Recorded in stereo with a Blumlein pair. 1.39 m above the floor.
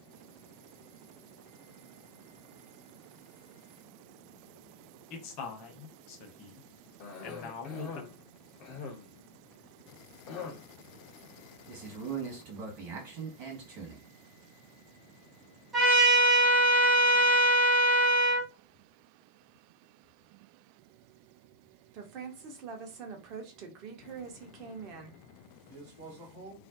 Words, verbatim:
It's fine, said he, and now look. This is ruinous to both the action and tuning. For Francis Levison approached to greet her as he came in. This was a hope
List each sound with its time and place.
5.1 s a man speaking: 40° left, 0.8 m
7.0 s a cough: 40° left, 0.5 m
11.7 s a man speaking: 45° right, 1.3 m
15.7 s a trumpet: 20° right, 1.0 m
21.9 s a woman speaking: 40° right, 0.7 m
25.7 s a man speaking: 55° right, 1.2 m